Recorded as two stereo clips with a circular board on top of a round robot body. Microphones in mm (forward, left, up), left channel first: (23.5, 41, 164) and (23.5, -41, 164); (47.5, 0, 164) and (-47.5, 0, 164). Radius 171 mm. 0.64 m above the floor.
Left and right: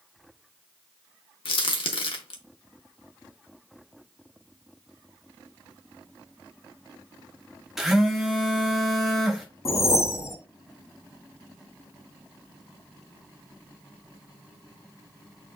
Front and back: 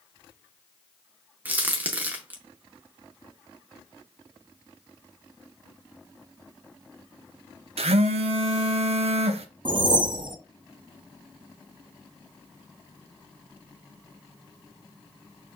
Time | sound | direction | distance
1.4 | a crack | 105° left | 0.5 m
7.8 | a phone buzzing | 175° right | 0.6 m
9.7 | a whoosh | 145° left | 0.9 m